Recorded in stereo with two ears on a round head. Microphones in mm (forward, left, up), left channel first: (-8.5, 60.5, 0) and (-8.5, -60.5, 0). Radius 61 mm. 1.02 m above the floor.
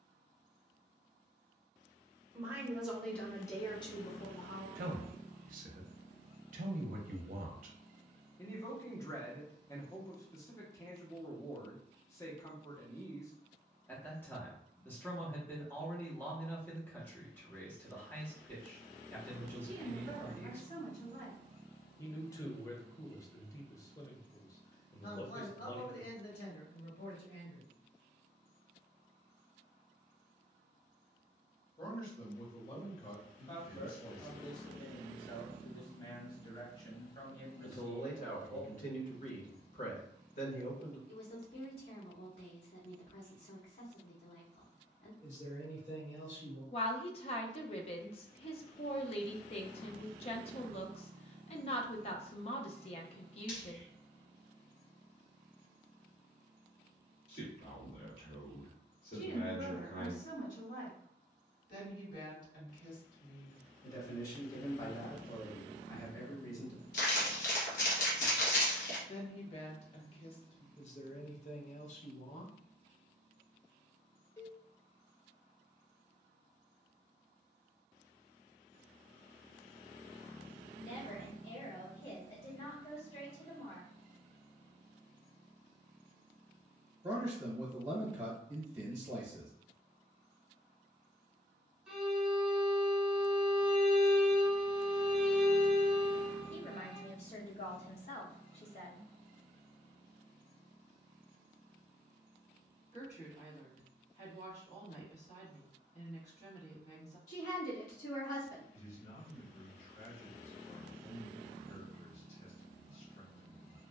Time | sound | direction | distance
2.3 | a woman speaking | 20° right (ahead or behind) | 0.9 m
4.8 | a man speaking | 65° right (ahead or behind) | 0.6 m
8.4 | a man speaking | 25° left (ahead or behind) | 0.7 m
13.9 | a man speaking | 15° left (ahead or behind) | 0.9 m
19.6 | a woman speaking | 60° left (ahead or behind) | 1.7 m
22.0 | a man speaking | 25° left (ahead or behind) | 0.7 m
25.0 | a man speaking | 85° left | 1.9 m
31.8 | a man speaking | 40° left (ahead or behind) | 1.1 m
33.5 | a man speaking | 30° left (ahead or behind) | 1.0 m
37.6 | a man speaking | 65° left (ahead or behind) | 1.0 m
41.1 | a woman speaking | 70° left (ahead or behind) | 1.7 m
45.2 | a man speaking | 70° left (ahead or behind) | 2.0 m
46.7 | a woman speaking | 45° left (ahead or behind) | 0.5 m
53.5 | frying | 70° left (ahead or behind) | 1.4 m
57.3 | a man speaking | 55° left (ahead or behind) | 1.9 m
59.1 | a woman speaking | 70° left (ahead or behind) | 1.9 m
61.7 | a woman speaking | 70° left (ahead or behind) | 2.0 m
63.8 | a man speaking | 25° left (ahead or behind) | 1.0 m
66.9 | crumpling | 65° left (ahead or behind) | 1.0 m
69.1 | a woman speaking | 45° left (ahead or behind) | 0.9 m
70.8 | a man speaking | 55° left (ahead or behind) | 0.7 m
74.4 | a cowbell | 20° left (ahead or behind) | 0.6 m
80.8 | a woman speaking | 45° left (ahead or behind) | 1.1 m
87.0 | a man speaking | 30° right (ahead or behind) | 0.8 m
91.9 | a violin | 5° right (ahead or behind) | 1.1 m
96.5 | a woman speaking | 50° left (ahead or behind) | 0.9 m
102.9 | a woman speaking | 50° left (ahead or behind) | 1.8 m
107.3 | a woman speaking | 60° left (ahead or behind) | 1.1 m
108.7 | a man speaking | 55° left (ahead or behind) | 1.6 m